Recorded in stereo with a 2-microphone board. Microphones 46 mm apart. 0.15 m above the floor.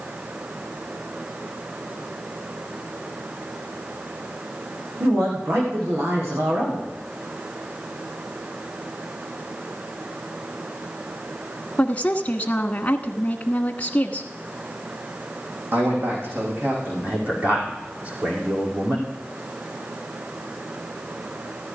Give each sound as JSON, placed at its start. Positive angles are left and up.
{"t": 5.0, "sound": "a man speaking", "side_deg": -75, "distance_m": 9.0}
{"t": 11.8, "sound": "a woman speaking", "side_deg": 30, "distance_m": 1.2}
{"t": 15.7, "sound": "a man speaking", "side_deg": -55, "distance_m": 8.5}
{"t": 17.0, "sound": "a man speaking", "side_deg": -35, "distance_m": 5.5}